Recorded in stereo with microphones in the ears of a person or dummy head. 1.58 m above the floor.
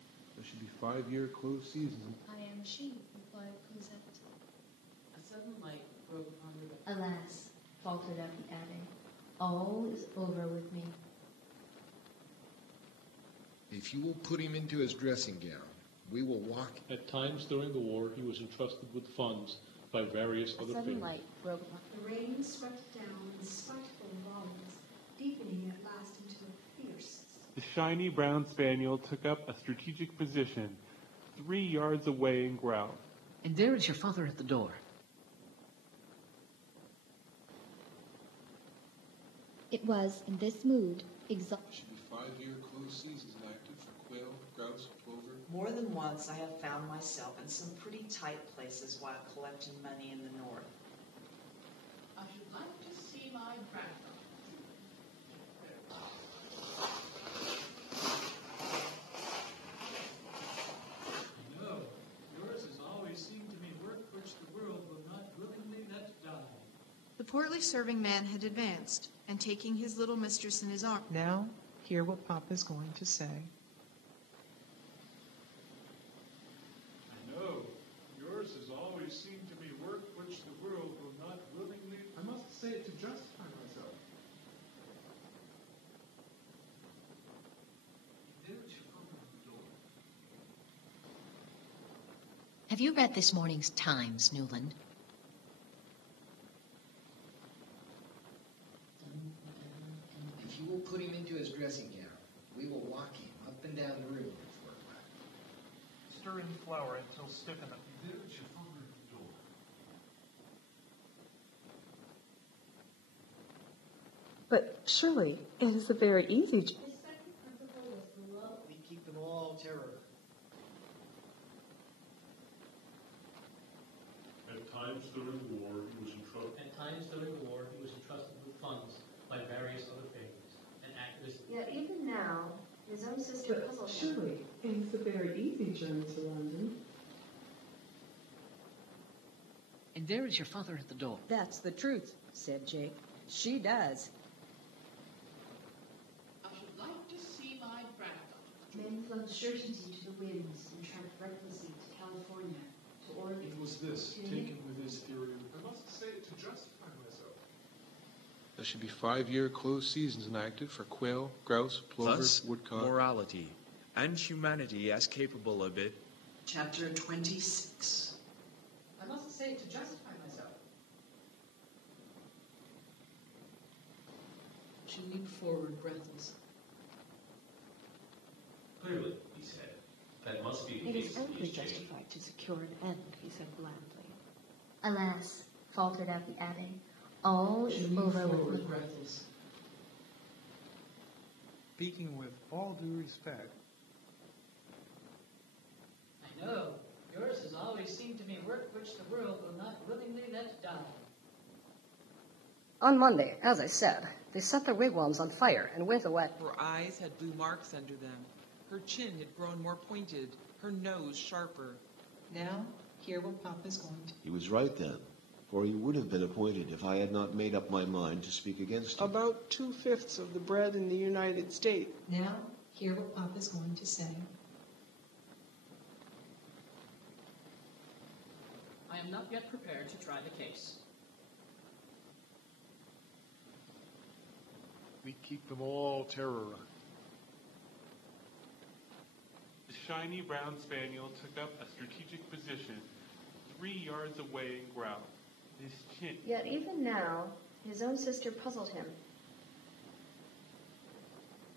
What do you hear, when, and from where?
0.4 s a man speaking: 40° right (ahead or behind), 0.8 m
2.2 s a woman speaking: 30° left (ahead or behind), 7 m
5.1 s a woman speaking: 80° right, 6 m
6.9 s a woman speaking: 10° left (ahead or behind), 2.5 m
13.7 s a man speaking: 60° left (ahead or behind), 0.7 m
16.9 s a man speaking: 35° right (ahead or behind), 1.1 m
20.6 s a woman speaking: 15° right (ahead or behind), 0.8 m
21.9 s a woman speaking: 75° right (ahead or behind), 5 m
27.6 s a man speaking: 20° right (ahead or behind), 0.5 m
33.4 s a man speaking: 55° right (ahead or behind), 0.7 m
39.7 s a woman speaking: 35° right (ahead or behind), 0.5 m
41.7 s a man speaking: 35° right (ahead or behind), 2.5 m
45.5 s a woman speaking: 5° left (ahead or behind), 4.5 m
52.2 s a woman speaking: 65° right (ahead or behind), 9.5 m
55.9 s footsteps: 25° right (ahead or behind), 3 m; by 61.2 s 10° left (ahead or behind), 6 m
61.3 s a man speaking: 85° left, 4 m
67.2 s a woman speaking: 75° left (ahead or behind), 0.7 m
71.1 s a woman speaking: 40° right (ahead or behind), 0.5 m
77.1 s a man speaking: 70° right (ahead or behind), 4 m
82.2 s a man speaking: 75° right (ahead or behind), 2 m
88.3 s a man speaking: 80° right, 9 m
92.7 s a woman speaking: 65° left (ahead or behind), 0.6 m
99.0 s a woman speaking: 75° right (ahead or behind), 3.5 m
100.4 s a man speaking: 80° right, 3.5 m
106.1 s a man speaking: 15° left (ahead or behind), 2 m
107.9 s a man speaking: 70° right (ahead or behind), 9 m
114.5 s a woman speaking: 25° left (ahead or behind), 0.6 m
116.8 s a woman speaking: 55° right (ahead or behind), 6.5 m
118.7 s a man speaking: 45° right (ahead or behind), 2.5 m
124.5 s a man speaking: 80° right, 10 m
126.6 s a man speaking: 85° right, 7 m
131.4 s a woman speaking: 45° right (ahead or behind), 4.5 m
133.5 s a woman speaking: 50° right (ahead or behind), 2.5 m
139.9 s a man speaking: 10° right (ahead or behind), 0.6 m
141.3 s a woman speaking: 60° right (ahead or behind), 0.7 m
146.4 s a woman speaking: 55° right (ahead or behind), 3 m
148.7 s a woman speaking: 60° right (ahead or behind), 4 m
153.4 s a man speaking: 85° right, 4 m
155.5 s a man speaking: 70° right (ahead or behind), 5.5 m
158.6 s a man speaking: centre (ahead or behind), 0.5 m
162.0 s a man speaking: 70° left (ahead or behind), 0.6 m
166.5 s a woman speaking: 75° right (ahead or behind), 3.5 m
169.0 s a man speaking: 60° right (ahead or behind), 9 m
174.9 s a woman speaking: 55° left (ahead or behind), 2 m
178.8 s a man speaking: 80° right, 7 m
180.8 s a woman speaking: 40° right (ahead or behind), 1.3 m
184.8 s a woman speaking: 20° right (ahead or behind), 1.8 m
187.7 s a woman speaking: 65° right (ahead or behind), 7 m
191.8 s a man speaking: 15° left (ahead or behind), 1.1 m
196.2 s a man speaking: 90° right, 7 m
202.8 s a man speaking: 15° right (ahead or behind), 0.6 m
206.4 s a woman speaking: 80° right, 0.9 m
212.3 s a woman speaking: 10° right (ahead or behind), 3 m
214.2 s a man speaking: 35° right (ahead or behind), 0.8 m
219.0 s a woman speaking: 25° right (ahead or behind), 0.9 m
222.1 s a woman speaking: 35° left (ahead or behind), 5.5 m
228.9 s a woman speaking: 65° left (ahead or behind), 1.7 m
235.0 s a man speaking: 10° left (ahead or behind), 0.6 m
239.7 s a man speaking: centre (ahead or behind), 1.6 m
246.2 s a woman speaking: 15° right (ahead or behind), 2.5 m